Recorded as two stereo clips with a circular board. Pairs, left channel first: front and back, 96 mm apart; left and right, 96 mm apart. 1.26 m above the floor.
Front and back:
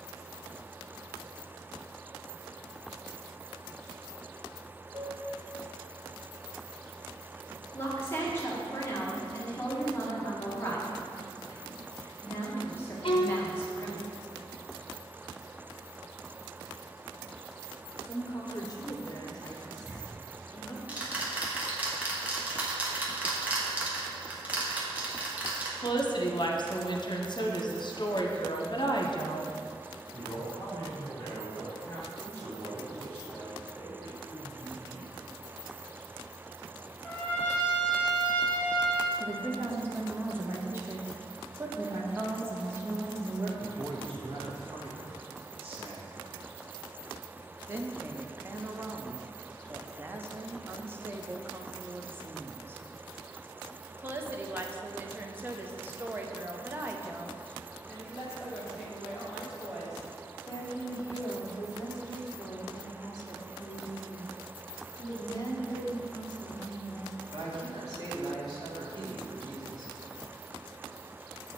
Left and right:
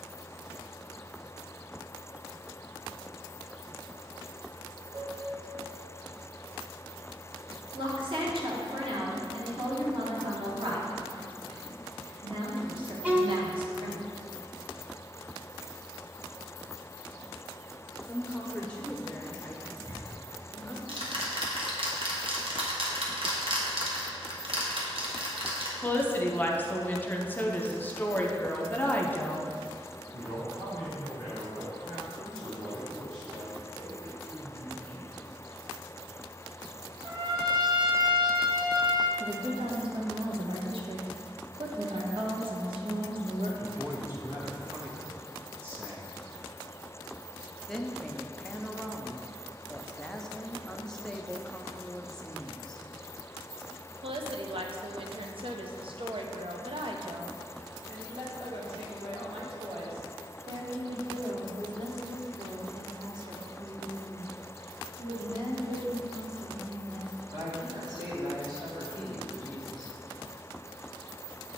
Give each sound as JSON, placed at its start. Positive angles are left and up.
{"t": 4.9, "sound": "a piano", "azimuth_deg": -135, "distance_m": 1.3}
{"t": 7.7, "sound": "a woman speaking", "azimuth_deg": -65, "distance_m": 1.6}
{"t": 13.0, "sound": "a violin", "azimuth_deg": -15, "distance_m": 0.7}
{"t": 18.0, "sound": "a woman speaking", "azimuth_deg": 20, "distance_m": 0.6}
{"t": 19.8, "sound": "ticking", "azimuth_deg": -105, "distance_m": 1.2}
{"t": 25.8, "sound": "a woman speaking", "azimuth_deg": 25, "distance_m": 0.8}
{"t": 30.1, "sound": "a man speaking", "azimuth_deg": -65, "distance_m": 2.5}
{"t": 37.0, "sound": "a trumpet", "azimuth_deg": -70, "distance_m": 1.7}
{"t": 39.2, "sound": "a woman speaking", "azimuth_deg": -115, "distance_m": 1.1}
{"t": 43.6, "sound": "a man speaking", "azimuth_deg": -155, "distance_m": 1.6}
{"t": 47.7, "sound": "a woman speaking", "azimuth_deg": 165, "distance_m": 0.5}
{"t": 54.0, "sound": "a woman speaking", "azimuth_deg": -110, "distance_m": 0.7}
{"t": 57.9, "sound": "a man speaking", "azimuth_deg": -95, "distance_m": 1.8}
{"t": 60.5, "sound": "a woman speaking", "azimuth_deg": -55, "distance_m": 1.1}
{"t": 67.3, "sound": "a man speaking", "azimuth_deg": -135, "distance_m": 2.5}